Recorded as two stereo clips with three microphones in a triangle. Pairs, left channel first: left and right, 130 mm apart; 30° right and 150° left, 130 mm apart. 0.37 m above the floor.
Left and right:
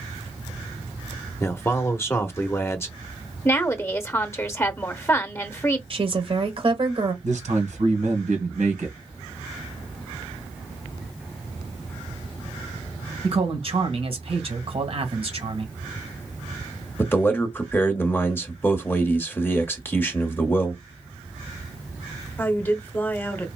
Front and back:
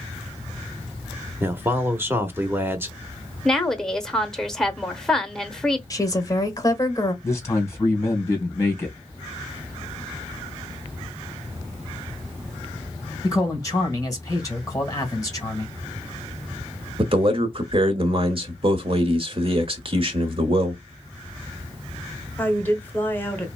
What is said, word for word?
Now follow softly, lads. Nowadays, haunters have more fun and free. She's a very clever girl. This time three men didn't make it. We call him Charming, as Pater called Athens charming. But the letter prepared the minds of both ladies for the execution of the will. How you did fly out at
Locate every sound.
1.4 s a man speaking: 115° left, 0.9 m
3.5 s a woman speaking: 50° left, 0.8 m
5.9 s a woman speaking: 80° right, 1.1 m
7.2 s a man speaking: 95° right, 2.5 m
13.2 s a man speaking: 85° right, 1.6 m
17.0 s a man speaking: 155° left, 1.0 m
22.4 s a woman speaking: 30° left, 0.9 m